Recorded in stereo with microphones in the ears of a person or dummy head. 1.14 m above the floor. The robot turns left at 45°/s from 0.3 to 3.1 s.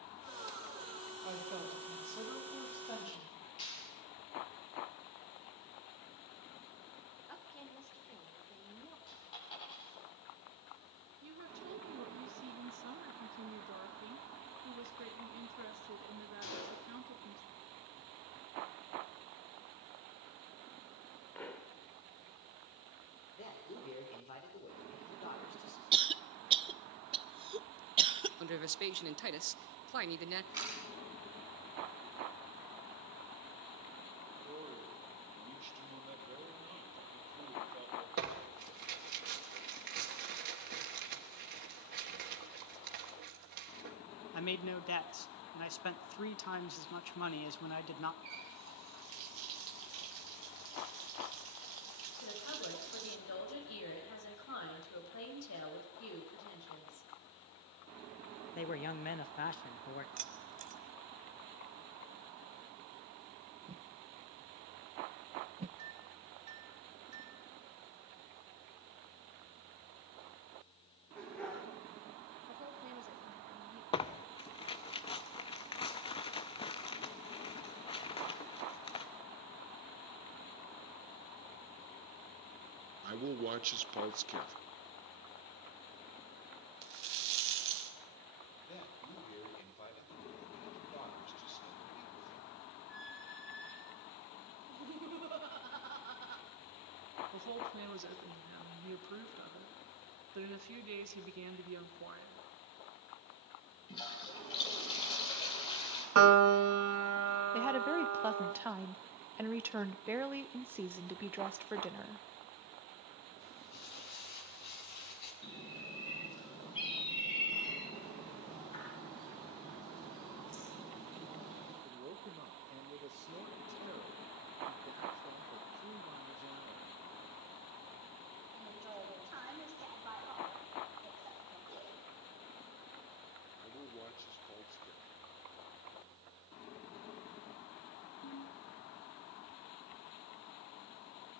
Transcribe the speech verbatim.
I felt considerable extension. Okay, Mister Anything else? You have told me what you see in summer, continued Dorothy, who was greatly interested in the rabbit's account of himself. Then Bluebeard invited the women and her daughters to supper. Under Vespasian and Titus, Pliny the Nat... I made no debts, and I spent three times as much money as when I did not. To the public, for the indulgent ear, it has inclined to a plain tale with few pretensions. They were young men of fashion who were... The whole plan is a contaminate. I will watch his pulse carefully. Then Bluebeard invited the women and her daughters to spend the week with him. The whole plan was open to him, and he approved of it. But in a few days he began to be unquiet. They had a very pleasant time, and returned barely in season to be dressed for dinner. It woke him up, and with a snort of terror, he dashed off at three miles an hour. An enjoyable time was had by all, except for him. I will watch his pulse carefully.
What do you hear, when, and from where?
1.2 s a woman speaking: 130° right, 5.5 m; by 3.5 s 145° left, 5.5 m
3.6 s a clap: 30° left (ahead or behind), 8 m
7.3 s a woman speaking: 5° left (ahead or behind), 3.5 m
9.1 s a dropped coin: 30° left (ahead or behind), 7.5 m
11.2 s a woman speaking: 65° right (ahead or behind), 1.3 m
16.4 s a gunshot: 70° left (ahead or behind), 6.5 m
21.3 s a pop: 10° left (ahead or behind), 1.1 m
23.3 s a man speaking: 40° left (ahead or behind), 3.5 m
25.9 s a cough: 20° right (ahead or behind), 0.6 m
28.4 s a man speaking: 60° right (ahead or behind), 0.6 m
30.5 s a camera shutter: 15° right (ahead or behind), 6.5 m
34.4 s a man speaking: 35° right (ahead or behind), 4.5 m
38.2 s tearing paper: 50° right (ahead or behind), 3.5 m
44.3 s a man speaking: 80° left, 0.9 m
48.2 s a running tap: 80° right, 2.5 m
52.2 s a woman speaking: 90° left, 4.5 m
58.5 s a man speaking: 40° left (ahead or behind), 0.7 m
60.2 s keys jangling: 35° right (ahead or behind), 0.8 m
63.7 s a whoosh: 35° right (ahead or behind), 1.0 m
65.8 s a microwave: 85° right, 2 m
71.2 s a dog barking: 5° left (ahead or behind), 8.5 m
72.5 s a woman speaking: 40° right (ahead or behind), 2 m
73.9 s tearing paper: 30° left (ahead or behind), 0.7 m
83.0 s a man speaking: 45° right (ahead or behind), 0.9 m
86.8 s a rattle: 60° right (ahead or behind), 2 m
88.6 s a man speaking: 35° left (ahead or behind), 5 m
92.9 s a squeak: centre (ahead or behind), 5.5 m
94.7 s laughter: 50° right (ahead or behind), 2.5 m
97.3 s a woman speaking: 85° right, 2.5 m
103.9 s a toilet flushing: 25° left (ahead or behind), 4 m
106.2 s a piano: 75° right (ahead or behind), 1.2 m
107.5 s a woman speaking: 10° right (ahead or behind), 0.7 m
113.4 s crumpling: 55° left (ahead or behind), 4.5 m
115.4 s a bird: 30° left (ahead or behind), 9 m
121.8 s a man speaking: 35° right (ahead or behind), 1.1 m
128.5 s a woman speaking: 15° right (ahead or behind), 7 m
133.6 s a man speaking: 15° left (ahead or behind), 2.0 m
138.2 s a ringtone: 75° left (ahead or behind), 0.8 m